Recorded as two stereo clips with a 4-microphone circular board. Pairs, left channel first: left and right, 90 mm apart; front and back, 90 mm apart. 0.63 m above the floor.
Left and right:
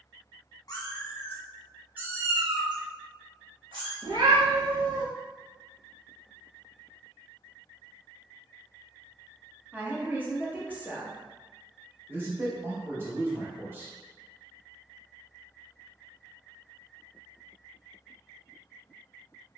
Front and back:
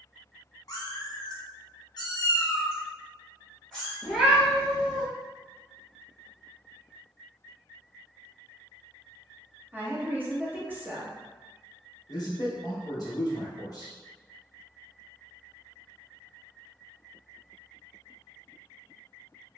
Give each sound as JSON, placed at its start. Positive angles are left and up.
{"t": 0.7, "sound": "a cat meowing", "azimuth_deg": 45, "distance_m": 0.8}
{"t": 4.0, "sound": "a cat meowing", "azimuth_deg": -80, "distance_m": 1.1}
{"t": 9.7, "sound": "a woman speaking", "azimuth_deg": -140, "distance_m": 0.6}
{"t": 12.1, "sound": "a man speaking", "azimuth_deg": -30, "distance_m": 1.0}